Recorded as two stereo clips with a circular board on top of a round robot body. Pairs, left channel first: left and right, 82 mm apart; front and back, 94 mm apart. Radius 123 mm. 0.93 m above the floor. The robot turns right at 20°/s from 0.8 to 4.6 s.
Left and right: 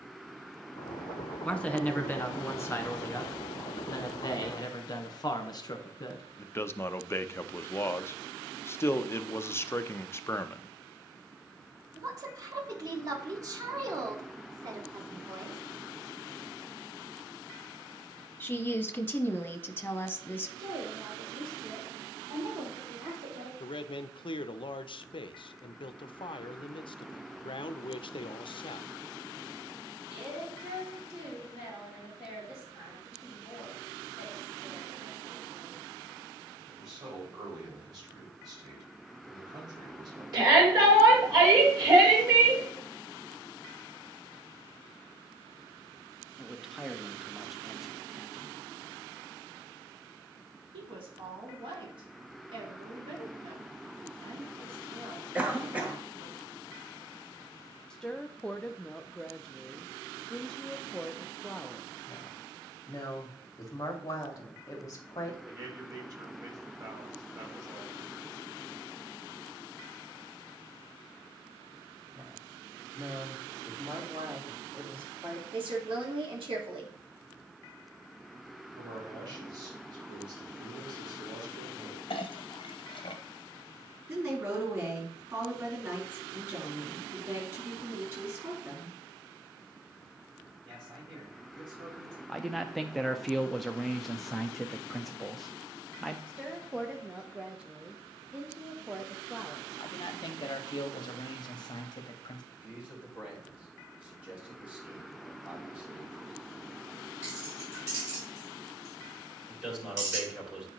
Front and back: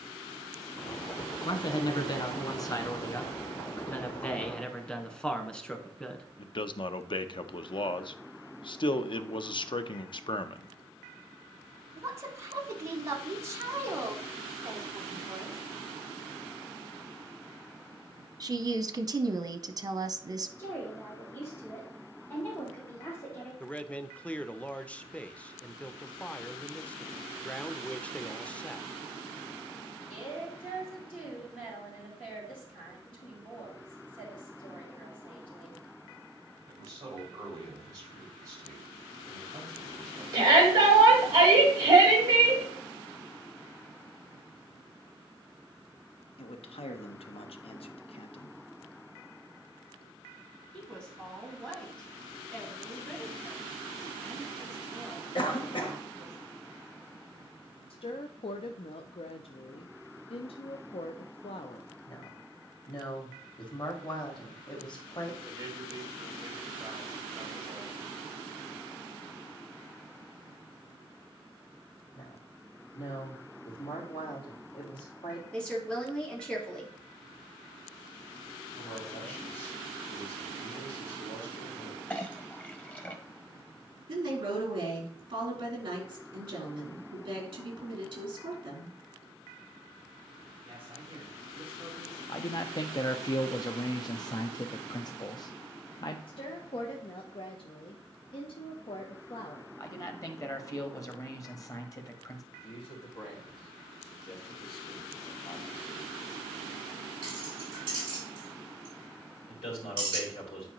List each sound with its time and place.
1.4 s a man speaking: 15° left, 1.2 m; by 6.2 s 75° left, 1.2 m
6.4 s a man speaking: 30° left, 0.6 m
12.0 s a woman speaking: 125° right, 1.5 m
18.4 s a woman speaking: 150° left, 0.9 m
20.6 s a woman speaking: 70° right, 3 m
23.6 s a man speaking: 75° left, 0.5 m
30.1 s a woman speaking: 30° right, 4 m
36.7 s a man speaking: 130° right, 5 m
40.3 s a shout: 130° right, 4.5 m
46.4 s a man speaking: 5° right, 0.8 m
50.7 s a woman speaking: 80° right, 2.5 m
55.4 s a cough: 20° right, 1.6 m
57.9 s a woman speaking: 10° left, 0.5 m
62.1 s a woman speaking: 40° left, 1.8 m
65.5 s a man speaking: 130° right, 2 m
72.1 s a woman speaking: 25° right, 3.5 m
75.5 s a woman speaking: 80° right, 1.8 m
78.8 s a man speaking: 65° right, 3.5 m
82.1 s a clink: 75° left, 0.8 m
84.1 s a woman speaking: 145° right, 3.5 m
90.6 s a man speaking: 110° right, 5 m
92.3 s a man speaking: straight ahead, 0.6 m
96.3 s a woman speaking: 15° right, 0.9 m
99.8 s a man speaking: 55° left, 1.2 m
102.5 s a man speaking: 15° right, 3.5 m
107.2 s keys jangling: 140° right, 4 m
109.5 s a man speaking: 10° right, 3.5 m